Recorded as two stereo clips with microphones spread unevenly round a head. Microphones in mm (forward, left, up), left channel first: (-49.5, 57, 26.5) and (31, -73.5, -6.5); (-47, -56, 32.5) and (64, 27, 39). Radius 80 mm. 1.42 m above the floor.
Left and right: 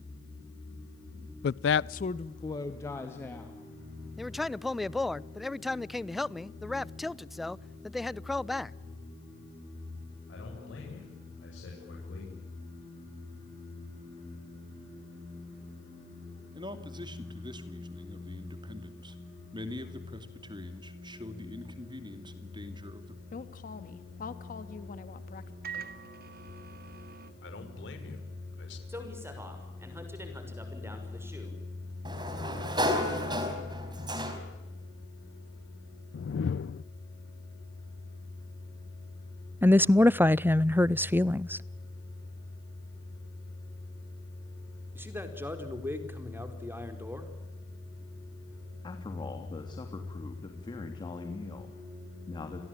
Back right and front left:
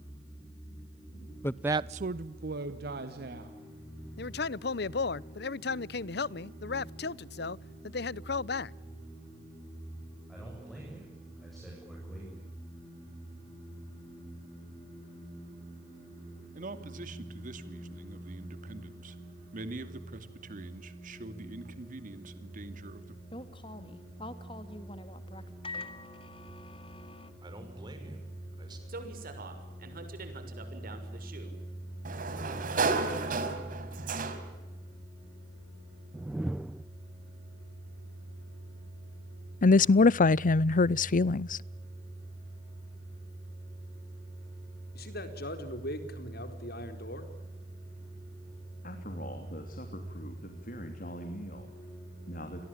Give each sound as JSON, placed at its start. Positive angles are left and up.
{"t": 1.4, "sound": "a woman speaking", "azimuth_deg": 145, "distance_m": 0.6}
{"t": 4.2, "sound": "a man speaking", "azimuth_deg": -150, "distance_m": 0.6}
{"t": 10.3, "sound": "a man speaking", "azimuth_deg": 125, "distance_m": 8.0}
{"t": 16.6, "sound": "a man speaking", "azimuth_deg": 5, "distance_m": 2.5}
{"t": 23.3, "sound": "a woman speaking", "azimuth_deg": 160, "distance_m": 2.5}
{"t": 25.6, "sound": "a microwave", "azimuth_deg": -90, "distance_m": 2.0}
{"t": 27.4, "sound": "a man speaking", "azimuth_deg": 100, "distance_m": 6.0}
{"t": 28.9, "sound": "a man speaking", "azimuth_deg": 15, "distance_m": 6.5}
{"t": 32.0, "sound": "a sliding door", "azimuth_deg": 10, "distance_m": 4.0}
{"t": 36.1, "sound": "a whoosh", "azimuth_deg": 120, "distance_m": 0.5}
{"t": 39.6, "sound": "a woman speaking", "azimuth_deg": -130, "distance_m": 0.5}
{"t": 45.0, "sound": "a man speaking", "azimuth_deg": -135, "distance_m": 4.0}
{"t": 48.8, "sound": "a man speaking", "azimuth_deg": -175, "distance_m": 3.0}